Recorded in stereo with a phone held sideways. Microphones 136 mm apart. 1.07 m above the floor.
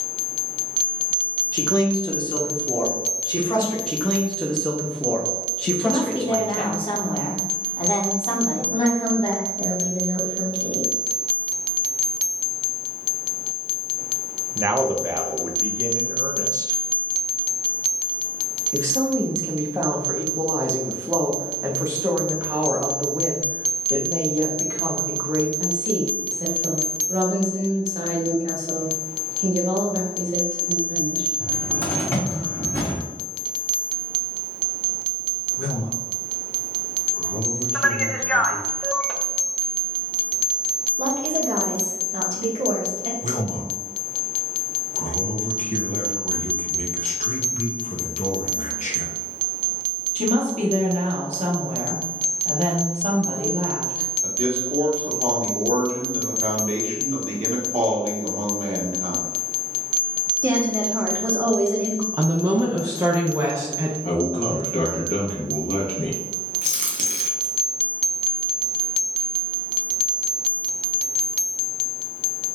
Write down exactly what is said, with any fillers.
She clings to the silken floor. She frustrates. She clings to the silken floor. She frustrates. She must be there now somewhere. And then somebody. When I come back, there'll be the note from Kate. Now the battle would begin in earnest. If some means can be found for equalizing the flow and for storing the power of the wind, it may yet become a great... I see, said Phil. Robinson, Side, Newcastle, can give all requisite information. Wilma, we're all over Somebody here. Get this guy. Luck is a goddess, not to be coerced. And Wilma, crawl over to your left where you can make a straight leap for the door in that ship. She must be there now somewhere. And then somebody laughed. A discourse upon the origin and the foundation of the inequality among mankind. Danton at heart was always an inequality. On the moment of starting west at... I will come if Doctor Duncan will let me.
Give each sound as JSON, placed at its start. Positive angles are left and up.
{"t": 1.5, "sound": "a man speaking", "side_deg": 25, "distance_m": 0.8}
{"t": 3.9, "sound": "a man speaking", "side_deg": 5, "distance_m": 0.6}
{"t": 5.8, "sound": "a woman speaking", "side_deg": 40, "distance_m": 1.2}
{"t": 8.7, "sound": "a woman speaking", "side_deg": 40, "distance_m": 1.6}
{"t": 14.6, "sound": "a man speaking", "side_deg": -20, "distance_m": 0.6}
{"t": 18.7, "sound": "a woman speaking", "side_deg": -20, "distance_m": 0.9}
{"t": 25.6, "sound": "a woman speaking", "side_deg": -65, "distance_m": 1.5}
{"t": 31.4, "sound": "a cupboard door", "side_deg": 20, "distance_m": 1.9}
{"t": 35.6, "sound": "a man speaking", "side_deg": 55, "distance_m": 0.7}
{"t": 37.7, "sound": "a man speaking", "side_deg": 5, "distance_m": 0.8}
{"t": 41.0, "sound": "a woman speaking", "side_deg": -60, "distance_m": 1.5}
{"t": 43.2, "sound": "a man speaking", "side_deg": 70, "distance_m": 0.8}
{"t": 50.1, "sound": "a woman speaking", "side_deg": -60, "distance_m": 1.2}
{"t": 54.2, "sound": "a man speaking", "side_deg": -55, "distance_m": 1.1}
{"t": 60.4, "sound": "a woman speaking", "side_deg": -20, "distance_m": 1.0}
{"t": 62.1, "sound": "a woman speaking", "side_deg": -25, "distance_m": 0.6}
{"t": 64.0, "sound": "a man speaking", "side_deg": 70, "distance_m": 1.0}
{"t": 66.6, "sound": "a crack", "side_deg": -65, "distance_m": 0.8}